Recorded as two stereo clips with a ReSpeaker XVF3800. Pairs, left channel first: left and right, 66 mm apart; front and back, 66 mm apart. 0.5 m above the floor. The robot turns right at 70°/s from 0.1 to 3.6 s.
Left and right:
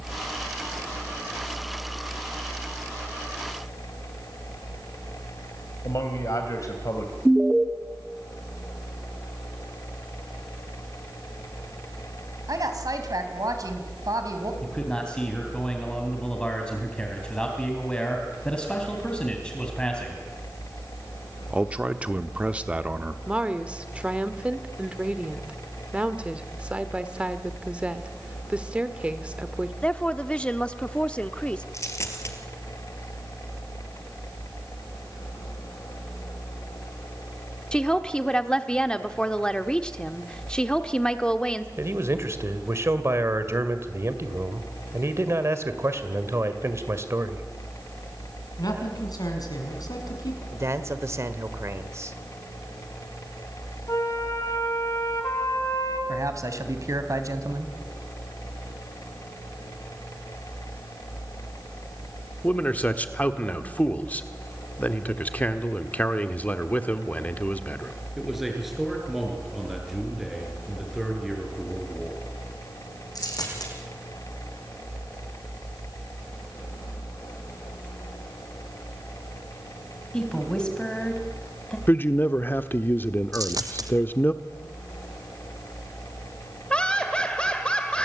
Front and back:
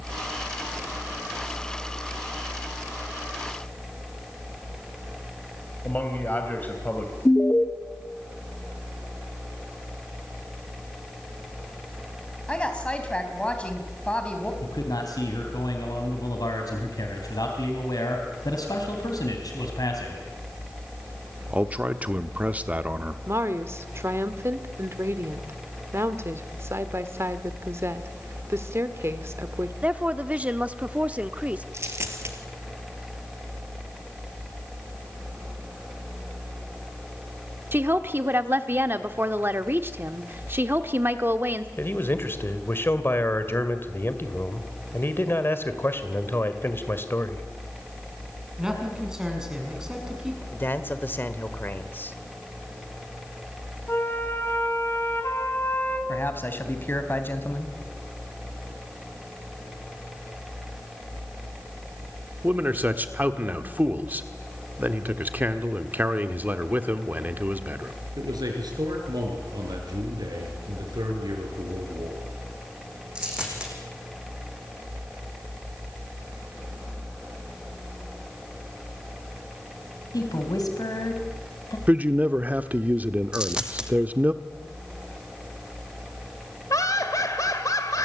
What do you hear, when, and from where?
5.8 s a man speaking: 60° left, 3 m
7.2 s an alarm: 10° right, 1.9 m
12.5 s a woman speaking: 75° right, 4.5 m
14.6 s a man speaking: 15° left, 3.5 m
21.5 s a man speaking: 140° right, 1.0 m
23.3 s a woman speaking: 155° right, 1.6 m
29.8 s a woman speaking: 140° left, 1.0 m
31.7 s a dropped coin: 130° left, 3 m
37.7 s a woman speaking: 155° left, 1.3 m
41.8 s a man speaking: 50° right, 2 m
48.6 s a man speaking: 100° left, 6 m
50.5 s a man speaking: 55° right, 1.8 m
53.9 s a flute: 55° left, 4 m
56.1 s a man speaking: 60° right, 3 m
62.4 s a man speaking: 140° left, 1.6 m
68.2 s a man speaking: 175° right, 7 m
73.2 s a dropped coin: 105° left, 6 m
80.1 s a woman speaking: 15° left, 4 m
81.9 s a man speaking: 130° left, 0.9 m
83.3 s a dropped coin: 105° right, 1.7 m
86.7 s laughter: 15° left, 1.8 m